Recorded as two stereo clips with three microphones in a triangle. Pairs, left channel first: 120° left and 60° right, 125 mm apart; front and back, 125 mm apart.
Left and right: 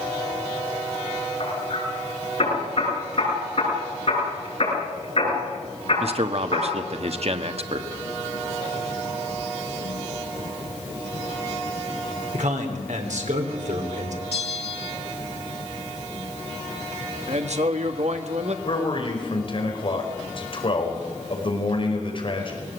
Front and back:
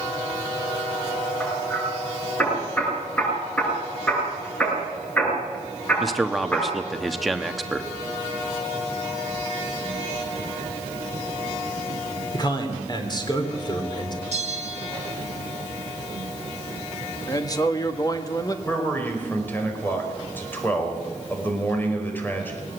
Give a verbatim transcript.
Mister Roberts looked at his gem expert. The kind and scope of the repentance. And so you're going to enlist? Where were you from ten o'clock to twelve of the morning of the tragedy?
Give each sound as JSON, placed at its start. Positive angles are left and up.
{"t": 1.4, "sound": "hammering", "azimuth_deg": 75, "distance_m": 8.0}
{"t": 6.0, "sound": "a man speaking", "azimuth_deg": -90, "distance_m": 1.3}
{"t": 12.3, "sound": "a man speaking", "azimuth_deg": -55, "distance_m": 3.5}
{"t": 14.3, "sound": "a bell", "azimuth_deg": 150, "distance_m": 1.7}
{"t": 17.3, "sound": "a man speaking", "azimuth_deg": -55, "distance_m": 1.6}
{"t": 18.6, "sound": "a man speaking", "azimuth_deg": 75, "distance_m": 5.0}